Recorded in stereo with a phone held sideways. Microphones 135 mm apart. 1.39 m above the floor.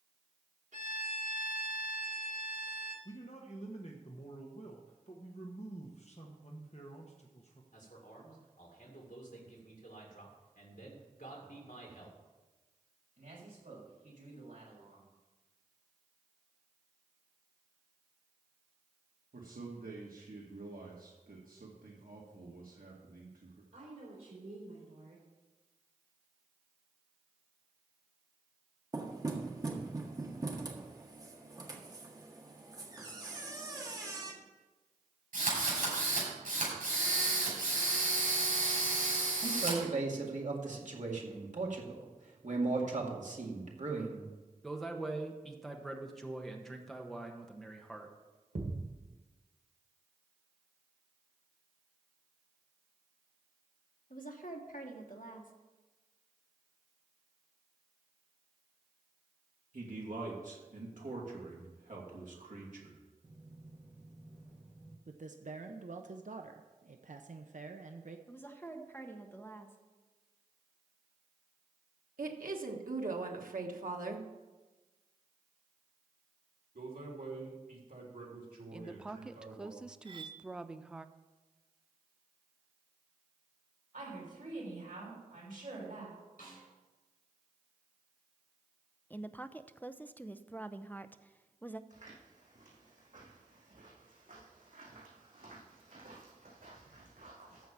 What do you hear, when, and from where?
0.7 s a violin: 55° right (ahead or behind), 1.8 m
3.0 s a man speaking: 50° left (ahead or behind), 1.0 m
7.7 s a man speaking: 75° left (ahead or behind), 2 m
13.2 s a man speaking: 75° right (ahead or behind), 6 m
19.3 s a man speaking: 90° right, 1.7 m
23.7 s a woman speaking: 90° right, 5 m
28.9 s knocking: 25° right (ahead or behind), 1.7 m
35.3 s a drill: 80° right, 6.5 m
39.4 s a man speaking: 60° right (ahead or behind), 2 m
44.6 s a man speaking: 5° left (ahead or behind), 1.4 m
48.5 s a thud: 50° right (ahead or behind), 1.8 m
54.1 s a woman speaking: 70° left (ahead or behind), 1.5 m
59.7 s a man speaking: 65° right (ahead or behind), 3 m
63.2 s footsteps: 30° right (ahead or behind), 2.5 m; by 65.0 s 20° left (ahead or behind), 3 m
65.1 s a man speaking: 60° right (ahead or behind), 0.7 m
68.3 s a woman speaking: 15° left (ahead or behind), 1.3 m
72.2 s a woman speaking: 75° right (ahead or behind), 1.4 m
76.8 s a man speaking: 85° right, 3 m
78.7 s a woman speaking: 5° right (ahead or behind), 0.5 m
80.0 s cutlery clinking: 35° right (ahead or behind), 0.5 m
83.9 s a woman speaking: 70° right (ahead or behind), 6 m
86.4 s a snare drum: 80° left, 5.5 m
89.1 s a woman speaking: 10° left (ahead or behind), 0.5 m
91.9 s footsteps: 60° right (ahead or behind), 5.5 m; by 97.7 s 75° right (ahead or behind), 6 m